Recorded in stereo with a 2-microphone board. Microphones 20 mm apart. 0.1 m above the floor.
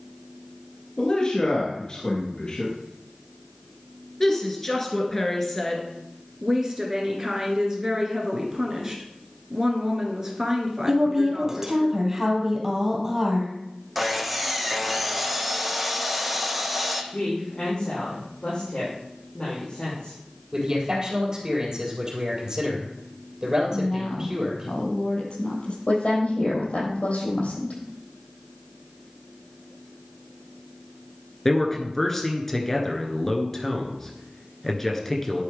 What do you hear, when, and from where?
1.0 s a man speaking: 30° left (ahead or behind), 1.8 m
4.2 s a woman speaking: 15° left (ahead or behind), 1.6 m
6.4 s a woman speaking: 20° right (ahead or behind), 1.5 m
10.9 s a woman speaking: 15° right (ahead or behind), 2.5 m
13.9 s sawing: centre (ahead or behind), 0.9 m
17.1 s a woman speaking: 35° left (ahead or behind), 4.5 m
20.5 s a man speaking: 30° right (ahead or behind), 3 m
23.7 s a woman speaking: 60° left (ahead or behind), 2.5 m
25.9 s a woman speaking: 65° left (ahead or behind), 3.5 m
31.4 s a man speaking: 10° left (ahead or behind), 1.4 m